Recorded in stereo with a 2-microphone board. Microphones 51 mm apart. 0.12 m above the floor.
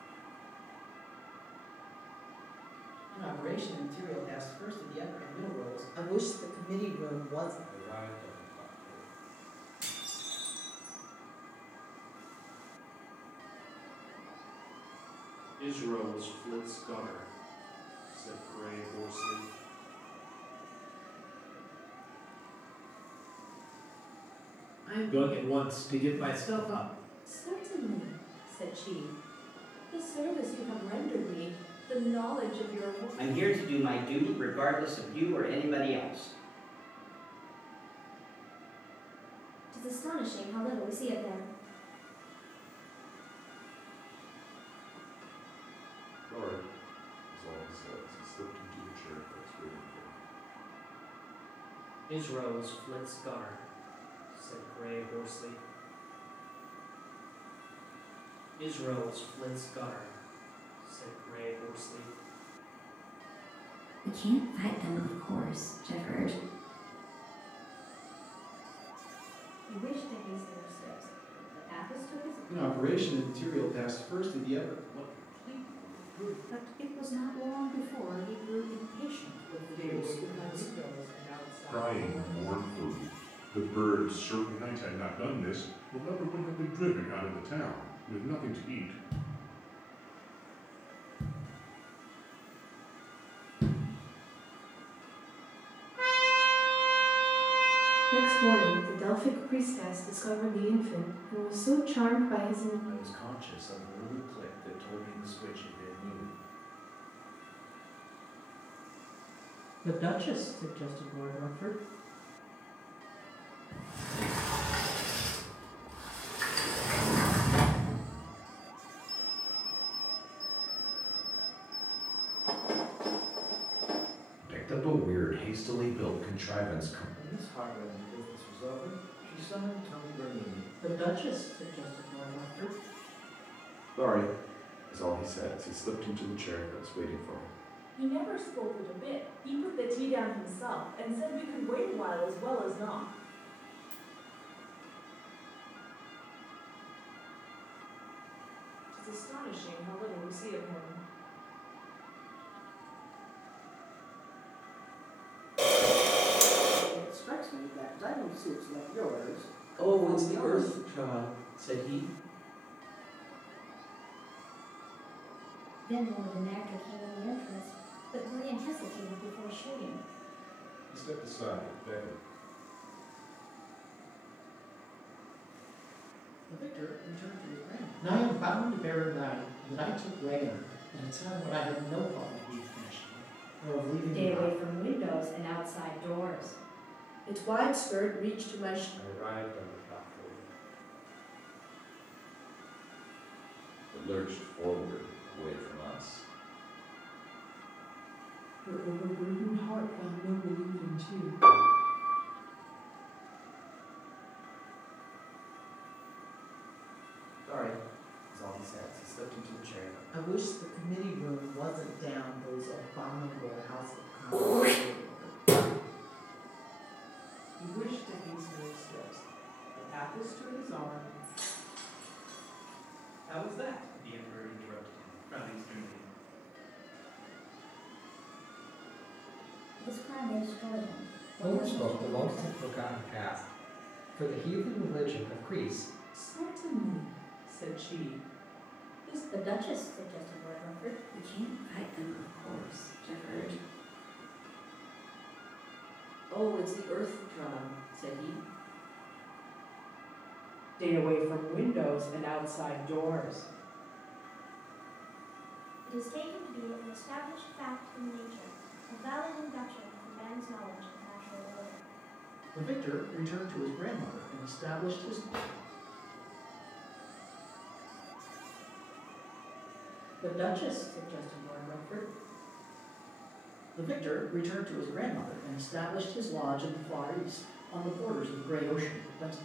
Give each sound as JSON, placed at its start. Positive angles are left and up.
{"t": 3.1, "sound": "a man speaking", "side_deg": -40, "distance_m": 1.9}
{"t": 6.0, "sound": "a woman speaking", "side_deg": -5, "distance_m": 1.7}
{"t": 7.6, "sound": "a man speaking", "side_deg": -35, "distance_m": 1.6}
{"t": 9.8, "sound": "dishes clattering", "side_deg": -20, "distance_m": 1.3}
{"t": 15.6, "sound": "a man speaking", "side_deg": -20, "distance_m": 1.2}
{"t": 19.1, "sound": "a violin", "side_deg": -15, "distance_m": 1.8}
{"t": 24.9, "sound": "a man speaking", "side_deg": 15, "distance_m": 1.2}
{"t": 27.3, "sound": "a woman speaking", "side_deg": -10, "distance_m": 1.1}
{"t": 33.2, "sound": "a man speaking", "side_deg": -20, "distance_m": 1.0}
{"t": 39.7, "sound": "a woman speaking", "side_deg": 5, "distance_m": 1.6}
{"t": 46.3, "sound": "a man speaking", "side_deg": 20, "distance_m": 1.1}
{"t": 52.1, "sound": "a man speaking", "side_deg": 15, "distance_m": 1.1}
{"t": 58.6, "sound": "a man speaking", "side_deg": -10, "distance_m": 1.4}
{"t": 64.0, "sound": "a woman speaking", "side_deg": -30, "distance_m": 1.9}
{"t": 69.7, "sound": "a woman speaking", "side_deg": 15, "distance_m": 1.6}
{"t": 72.5, "sound": "a man speaking", "side_deg": -15, "distance_m": 1.8}
{"t": 74.8, "sound": "a man speaking", "side_deg": 20, "distance_m": 1.1}
{"t": 76.5, "sound": "a woman speaking", "side_deg": 10, "distance_m": 1.7}
{"t": 79.8, "sound": "a woman speaking", "side_deg": -20, "distance_m": 1.3}
{"t": 81.7, "sound": "a man speaking", "side_deg": 15, "distance_m": 1.1}
{"t": 84.5, "sound": "a man speaking", "side_deg": 15, "distance_m": 1.1}
{"t": 89.1, "sound": "a thud", "side_deg": -10, "distance_m": 1.0}
{"t": 96.0, "sound": "a trumpet", "side_deg": -25, "distance_m": 1.5}
{"t": 98.1, "sound": "a woman speaking", "side_deg": -10, "distance_m": 1.4}
{"t": 102.9, "sound": "a man speaking", "side_deg": -30, "distance_m": 1.4}
{"t": 109.8, "sound": "a woman speaking", "side_deg": 25, "distance_m": 1.2}
{"t": 113.7, "sound": "a sliding door", "side_deg": 15, "distance_m": 0.8}
{"t": 119.1, "sound": "an alarm clock", "side_deg": -20, "distance_m": 1.6}
{"t": 124.4, "sound": "a man speaking", "side_deg": -35, "distance_m": 1.9}
{"t": 127.2, "sound": "a man speaking", "side_deg": -30, "distance_m": 1.5}
{"t": 130.8, "sound": "a woman speaking", "side_deg": -5, "distance_m": 1.5}
{"t": 134.0, "sound": "a man speaking", "side_deg": -25, "distance_m": 1.1}
{"t": 138.0, "sound": "a woman speaking", "side_deg": -50, "distance_m": 1.6}
{"t": 143.9, "sound": "a ringtone", "side_deg": -55, "distance_m": 1.7}
{"t": 148.9, "sound": "a woman speaking", "side_deg": -35, "distance_m": 1.8}
{"t": 155.6, "sound": "a camera shutter", "side_deg": 5, "distance_m": 0.8}
{"t": 156.9, "sound": "a man speaking", "side_deg": -5, "distance_m": 1.7}
{"t": 159.8, "sound": "a woman speaking", "side_deg": -10, "distance_m": 1.1}
{"t": 165.9, "sound": "a woman speaking", "side_deg": 10, "distance_m": 1.6}
{"t": 170.9, "sound": "a man speaking", "side_deg": 0, "distance_m": 1.7}
{"t": 176.5, "sound": "a man speaking", "side_deg": 15, "distance_m": 1.2}
{"t": 178.0, "sound": "a man speaking", "side_deg": -15, "distance_m": 1.6}
{"t": 184.1, "sound": "a woman speaking", "side_deg": -25, "distance_m": 1.3}
{"t": 187.3, "sound": "a woman speaking", "side_deg": 10, "distance_m": 1.0}
{"t": 189.0, "sound": "a man speaking", "side_deg": 25, "distance_m": 1.2}
{"t": 193.9, "sound": "a man speaking", "side_deg": -35, "distance_m": 1.3}
{"t": 198.7, "sound": "a woman speaking", "side_deg": -25, "distance_m": 1.3}
{"t": 201.4, "sound": "a piano", "side_deg": -35, "distance_m": 1.3}
{"t": 207.5, "sound": "a man speaking", "side_deg": -5, "distance_m": 1.2}
{"t": 210.1, "sound": "a woman speaking", "side_deg": 30, "distance_m": 1.2}
{"t": 214.3, "sound": "throat clearing", "side_deg": 50, "distance_m": 0.5}
{"t": 217.6, "sound": "a woman speaking", "side_deg": -20, "distance_m": 1.2}
{"t": 221.2, "sound": "keys jangling", "side_deg": 20, "distance_m": 0.8}
{"t": 223.3, "sound": "a man speaking", "side_deg": -25, "distance_m": 1.4}
{"t": 229.8, "sound": "a woman speaking", "side_deg": 10, "distance_m": 1.6}
{"t": 231.4, "sound": "a man speaking", "side_deg": 25, "distance_m": 1.3}
{"t": 236.1, "sound": "a woman speaking", "side_deg": -15, "distance_m": 1.2}
{"t": 239.3, "sound": "a woman speaking", "side_deg": 10, "distance_m": 1.1}
{"t": 241.1, "sound": "a woman speaking", "side_deg": -10, "distance_m": 1.8}
{"t": 246.3, "sound": "a woman speaking", "side_deg": -25, "distance_m": 1.6}
{"t": 250.8, "sound": "a woman speaking", "side_deg": -40, "distance_m": 1.4}
{"t": 255.9, "sound": "a woman speaking", "side_deg": -35, "distance_m": 1.6}
{"t": 262.5, "sound": "a man speaking", "side_deg": -20, "distance_m": 1.9}
{"t": 265.3, "sound": "a drawer", "side_deg": -25, "distance_m": 1.0}
{"t": 270.2, "sound": "a woman speaking", "side_deg": -35, "distance_m": 1.5}
{"t": 273.8, "sound": "a man speaking", "side_deg": -25, "distance_m": 1.5}